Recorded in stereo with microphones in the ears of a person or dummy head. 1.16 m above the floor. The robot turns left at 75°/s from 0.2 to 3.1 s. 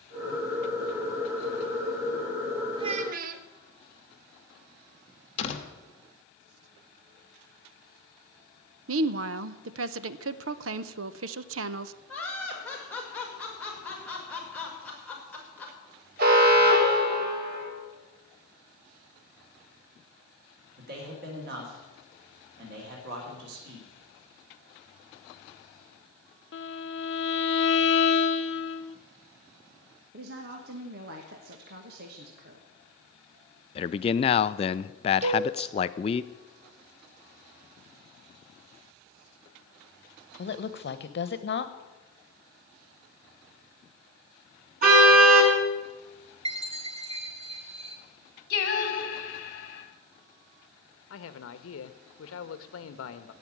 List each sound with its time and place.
2.8 s a child speaking: 25° right (ahead or behind), 1.4 m; by 3.5 s 50° right (ahead or behind), 1.4 m
5.4 s a door slam: 35° left (ahead or behind), 1.9 m
8.9 s a woman speaking: 70° right (ahead or behind), 0.6 m
12.1 s laughter: 10° left (ahead or behind), 5.5 m
16.2 s an alarm: 55° right (ahead or behind), 3 m
20.8 s a man speaking: 55° right (ahead or behind), 3.5 m
26.5 s a violin: 60° left (ahead or behind), 0.7 m
30.1 s a woman speaking: 60° right (ahead or behind), 1.3 m
33.8 s a man speaking: 25° left (ahead or behind), 0.5 m
35.2 s a cowbell: 40° right (ahead or behind), 1.5 m
40.4 s a woman speaking: 55° left (ahead or behind), 1.1 m
44.8 s a car horn: 50° right (ahead or behind), 5 m
46.5 s a chime: 30° right (ahead or behind), 0.9 m
48.5 s singing: 55° left (ahead or behind), 3 m
51.1 s a man speaking: 80° left, 1.2 m